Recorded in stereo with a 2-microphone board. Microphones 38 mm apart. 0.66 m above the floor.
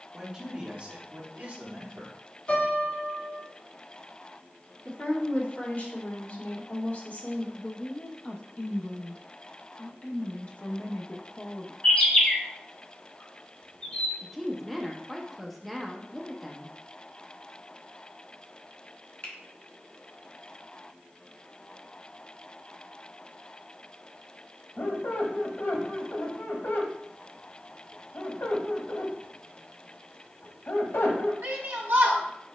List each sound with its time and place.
0.1 s a man speaking: 10° right (ahead or behind), 1.0 m; by 2.1 s 55° right (ahead or behind), 1.8 m
2.5 s a piano: 40° left (ahead or behind), 2.0 m
4.8 s a woman speaking: 55° left (ahead or behind), 1.9 m
7.6 s a woman speaking: 35° left (ahead or behind), 0.6 m
11.8 s a bird: 30° left (ahead or behind), 1.4 m
14.2 s a woman speaking: 5° left (ahead or behind), 0.7 m
19.2 s a finger snap: 35° left (ahead or behind), 1.2 m
24.8 s a squeak: 75° left (ahead or behind), 1.2 m
31.4 s a shout: 65° right (ahead or behind), 2 m